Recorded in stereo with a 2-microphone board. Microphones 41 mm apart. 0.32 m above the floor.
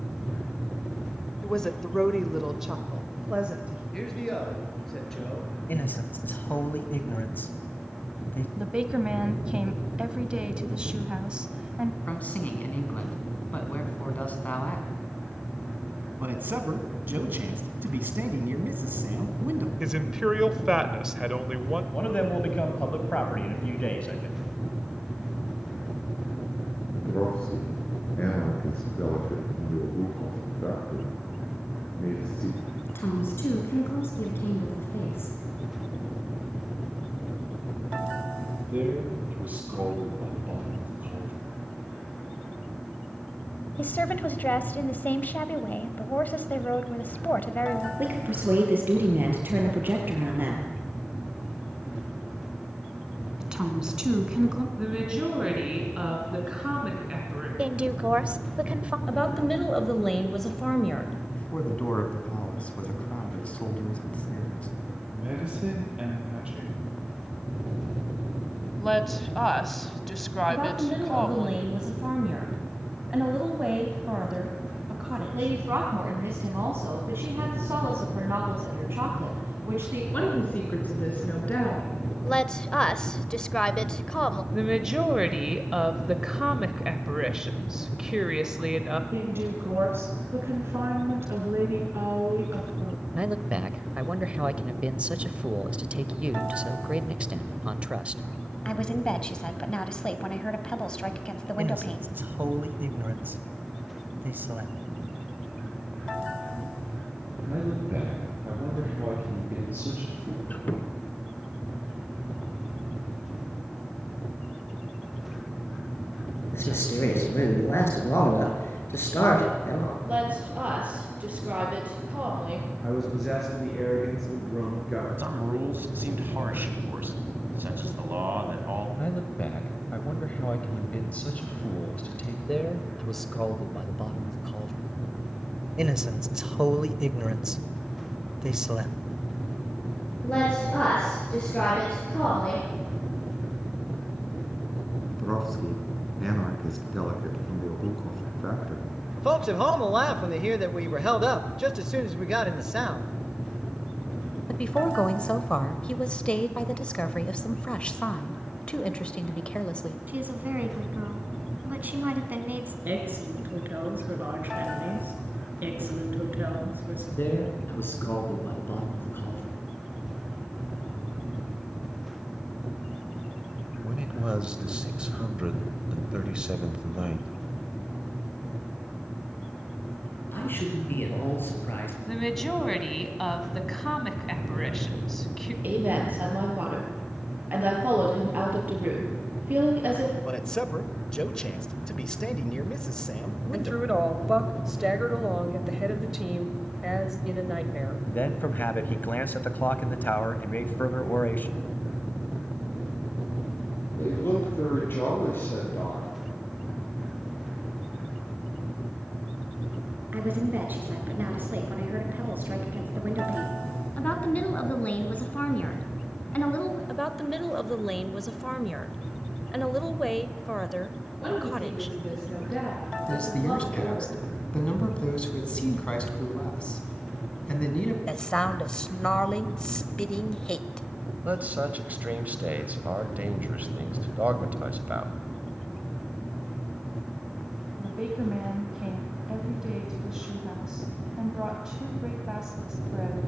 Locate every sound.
1.4 s a woman speaking: 20° left (ahead or behind), 1.5 m; by 3.8 s 30° right (ahead or behind), 1.8 m
3.9 s a man speaking: 10° left (ahead or behind), 5.5 m
5.7 s a man speaking: 50° left (ahead or behind), 2 m
8.6 s a woman speaking: 20° right (ahead or behind), 1.7 m
12.1 s a man speaking: 35° left (ahead or behind), 3.5 m
16.2 s a man speaking: 55° right (ahead or behind), 2.5 m
19.8 s a man speaking: 15° right (ahead or behind), 1.3 m
21.9 s a man speaking: 30° left (ahead or behind), 2 m
26.9 s a man speaking: 35° left (ahead or behind), 4 m
32.9 s a woman speaking: 65° left (ahead or behind), 4.5 m
38.7 s a man speaking: 35° right (ahead or behind), 8 m
43.8 s a woman speaking: 45° left (ahead or behind), 1.2 m
48.0 s a woman speaking: 45° right (ahead or behind), 6 m
53.4 s a woman speaking: 15° right (ahead or behind), 3.5 m
54.8 s a woman speaking: 20° right (ahead or behind), 4 m
57.6 s a woman speaking: 25° right (ahead or behind), 1.0 m
59.1 s a woman speaking: 5° left (ahead or behind), 1.5 m
61.3 s a man speaking: 35° left (ahead or behind), 2.5 m
65.1 s a man speaking: 20° right (ahead or behind), 8 m
68.8 s a woman speaking: 5° left (ahead or behind), 1.5 m
70.5 s a woman speaking: 20° right (ahead or behind), 2 m
75.3 s a woman speaking: 65° right (ahead or behind), 3 m
80.1 s a woman speaking: 40° left (ahead or behind), 3.5 m
82.2 s a woman speaking: 20° left (ahead or behind), 0.9 m
84.5 s a woman speaking: 15° right (ahead or behind), 1.0 m
89.1 s a woman speaking: 65° right (ahead or behind), 3.5 m
93.1 s a man speaking: 30° right (ahead or behind), 1.0 m
98.7 s a woman speaking: 25° left (ahead or behind), 1.9 m
101.6 s a man speaking: 50° right (ahead or behind), 1.3 m
107.5 s a man speaking: 40° right (ahead or behind), 5 m
110.4 s a squeak: 45° left (ahead or behind), 1.8 m
116.5 s a man speaking: 75° left (ahead or behind), 6 m
120.0 s a woman speaking: 35° right (ahead or behind), 6.5 m
122.8 s a man speaking: centre (ahead or behind), 5 m
125.2 s a man speaking: 55° right (ahead or behind), 2.5 m
129.0 s a man speaking: 35° left (ahead or behind), 1.6 m
132.5 s a man speaking: 10° left (ahead or behind), 1.4 m
135.8 s a man speaking: 15° right (ahead or behind), 0.9 m
140.2 s a woman speaking: 30° left (ahead or behind), 6 m
145.1 s a man speaking: 5° left (ahead or behind), 2.5 m
149.2 s a man speaking: 10° right (ahead or behind), 0.9 m
154.5 s a woman speaking: 30° left (ahead or behind), 1.2 m
160.1 s a woman speaking: 45° right (ahead or behind), 2.5 m
162.8 s a woman speaking: 50° right (ahead or behind), 4.5 m
167.2 s a man speaking: 60° left (ahead or behind), 4 m
173.8 s a man speaking: 25° right (ahead or behind), 1.3 m
180.3 s a man speaking: 55° left (ahead or behind), 5 m
182.1 s a woman speaking: 5° left (ahead or behind), 2.5 m
185.6 s a woman speaking: 40° right (ahead or behind), 6.5 m
190.2 s a man speaking: 20° left (ahead or behind), 1.2 m
193.5 s a woman speaking: 10° right (ahead or behind), 1.6 m
198.1 s a man speaking: 50° left (ahead or behind), 1.3 m
204.0 s a man speaking: 65° left (ahead or behind), 9 m
210.1 s a woman speaking: 50° right (ahead or behind), 5 m
214.0 s a woman speaking: 35° left (ahead or behind), 2.5 m
216.9 s a woman speaking: 5° left (ahead or behind), 1.1 m
221.2 s a woman speaking: 5° left (ahead or behind), 5.5 m
223.1 s a man speaking: 25° left (ahead or behind), 3.5 m
228.1 s a woman speaking: 20° left (ahead or behind), 1.2 m
231.2 s a man speaking: 40° right (ahead or behind), 1.7 m
237.8 s a woman speaking: 15° right (ahead or behind), 2.5 m